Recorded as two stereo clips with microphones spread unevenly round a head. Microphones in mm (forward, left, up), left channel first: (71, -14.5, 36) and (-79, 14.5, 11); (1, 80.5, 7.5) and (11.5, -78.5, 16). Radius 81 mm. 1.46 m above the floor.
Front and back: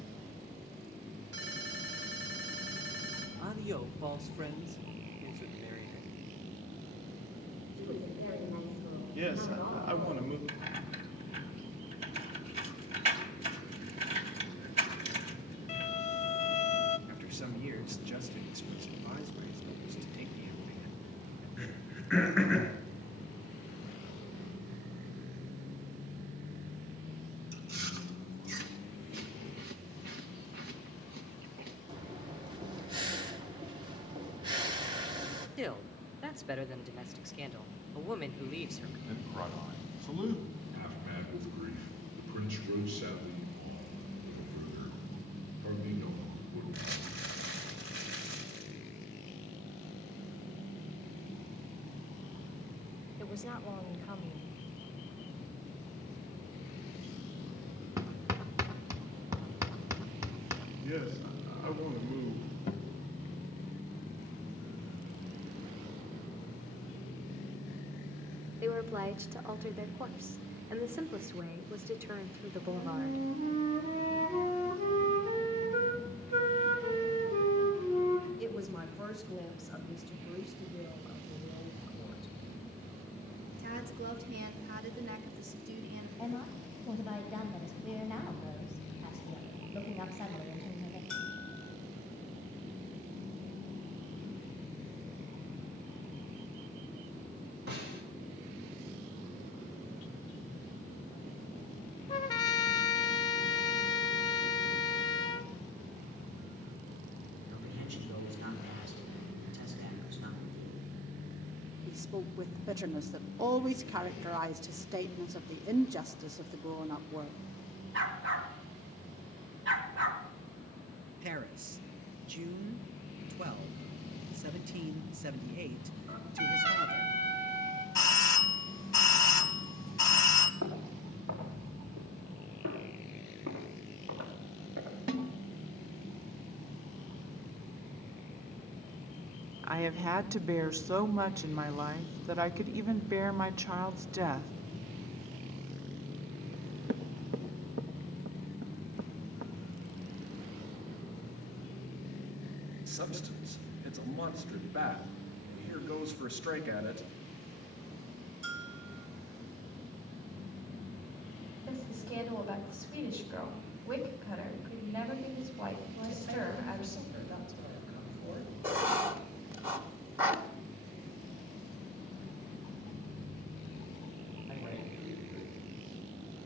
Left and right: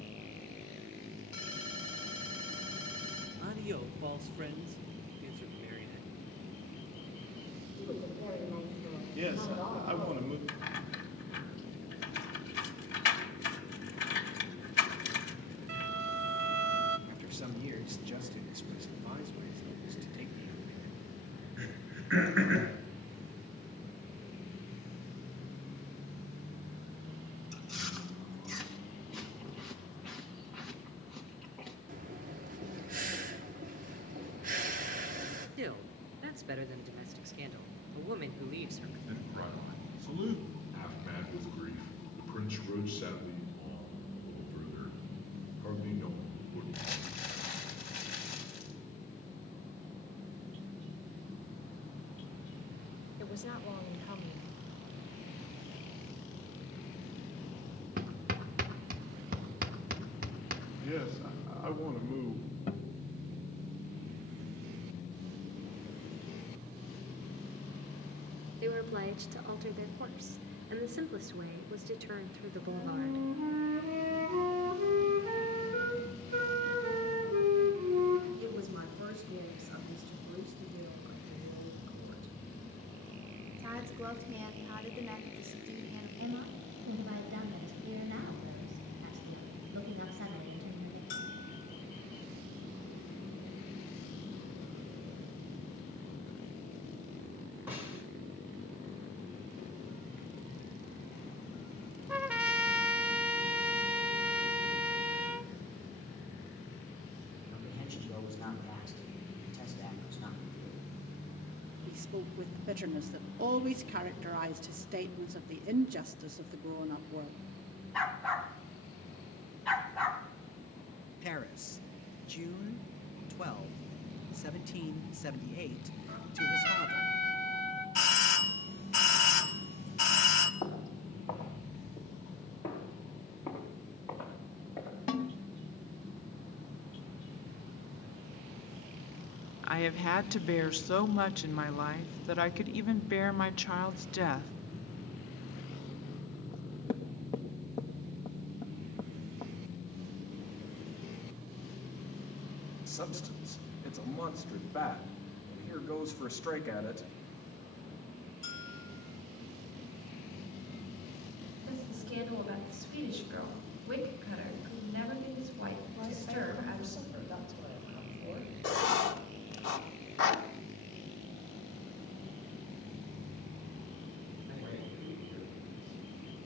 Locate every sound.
1.3 s a ringtone: 160° left, 8 m
3.4 s a man speaking: 120° right, 1.1 m
7.8 s a woman speaking: 165° left, 6.5 m
9.1 s a man speaking: 145° right, 2.5 m
10.5 s keys jangling: 120° left, 2.0 m
15.7 s a violin: 60° right, 0.5 m
17.1 s a man speaking: 145° right, 2 m
21.6 s throat clearing: 105° right, 5.5 m
27.5 s chewing: 175° right, 2 m
31.9 s breathing: 130° right, 1.3 m
35.6 s a man speaking: 105° right, 0.9 m
39.1 s a man speaking: 105° right, 3 m
40.7 s a man speaking: 160° left, 4.5 m
46.7 s crumpling: 150° left, 4 m
53.2 s a woman speaking: 75° left, 1.5 m
58.0 s hammering: 115° right, 1.2 m
60.8 s a man speaking: 170° right, 2 m
62.7 s a guitar: 45° left, 0.7 m
68.6 s a woman speaking: 115° right, 1.1 m
72.6 s a flute: 140° right, 4 m
78.4 s a woman speaking: 100° right, 1.8 m
83.6 s a woman speaking: 165° right, 2.5 m
86.2 s a woman speaking: 105° right, 2 m
91.1 s a bell: 75° left, 1.0 m
97.7 s a snare drum: 165° right, 4 m
102.1 s a trumpet: 15° right, 0.6 m
107.5 s a man speaking: 160° left, 4.5 m
111.9 s a woman speaking: 125° right, 1.0 m
117.9 s a dog barking: straight behind, 2.5 m
121.2 s a man speaking: 135° left, 0.8 m
126.1 s a trumpet: 110° right, 2 m
128.0 s a doorbell: 60° left, 1.1 m
130.6 s footsteps: 160° left, 3.5 m; by 135.0 s 175° left, 6.5 m
135.1 s a snare drum: 130° left, 1.8 m
139.6 s a woman speaking: 100° left, 0.6 m
146.5 s knocking: 160° left, 1.2 m
152.9 s a man speaking: 170° left, 2.5 m
158.4 s a bell: 165° left, 1.9 m
161.7 s a woman speaking: 110° right, 5.5 m
165.9 s a woman speaking: 160° right, 7.5 m
168.6 s writing: 90° left, 1.5 m
174.5 s a man speaking: 115° right, 8 m